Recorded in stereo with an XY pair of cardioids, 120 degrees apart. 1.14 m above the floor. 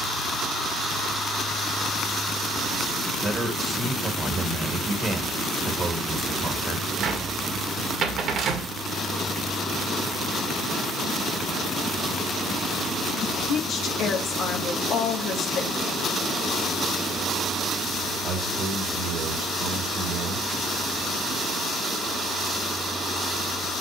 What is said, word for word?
Better sneak up on them then if you can, suppose Mister Parker. He pinched Eric's arm with all her strength. I suppose we are supposed to know.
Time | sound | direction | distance
3.2 | a man speaking | 35° right | 2 m
7.0 | a cupboard door | 60° right | 1.9 m
13.2 | a woman speaking | 70° left | 1.5 m
18.2 | a man speaking | 55° right | 2.5 m